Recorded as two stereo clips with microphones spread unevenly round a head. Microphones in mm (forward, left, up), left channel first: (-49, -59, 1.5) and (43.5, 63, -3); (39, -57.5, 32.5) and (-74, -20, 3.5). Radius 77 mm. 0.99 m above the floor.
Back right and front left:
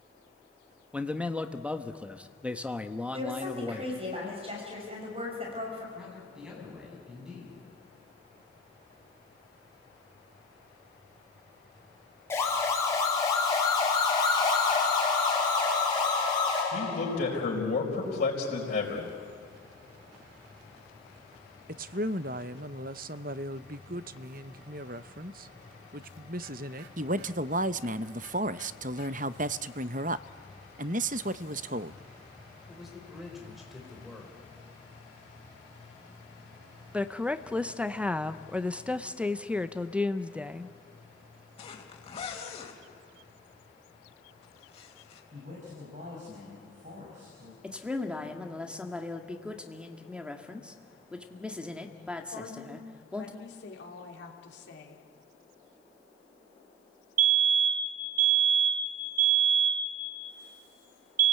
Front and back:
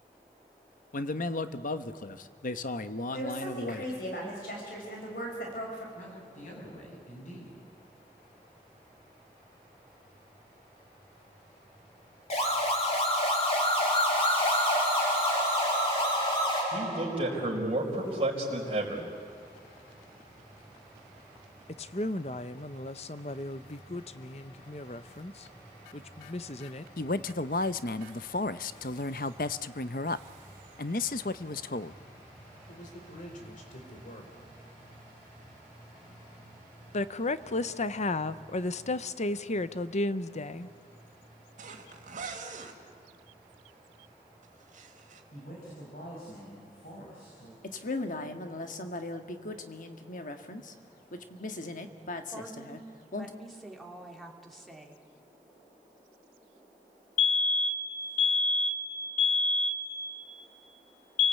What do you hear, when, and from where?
0.9 s a man speaking: 30° right, 1.0 m
3.1 s a woman speaking: 5° right, 6.5 m
6.0 s a man speaking: 35° right, 8.5 m
12.3 s a siren: 55° right, 4.5 m; by 16.6 s 65° right, 10.5 m
16.7 s a man speaking: 155° right, 5 m
21.7 s a woman speaking: 30° left, 0.7 m
27.0 s a man speaking: 10° left, 0.6 m
32.7 s a man speaking: 35° right, 4.5 m
36.9 s a woman speaking: 25° right, 0.8 m
41.6 s a zipper: straight behind, 3 m
45.3 s a man speaking: 10° left, 5.5 m
47.6 s a woman speaking: 30° right, 1.8 m
52.3 s a woman speaking: 110° right, 3.5 m
57.2 s a fire alarm: 25° left, 4 m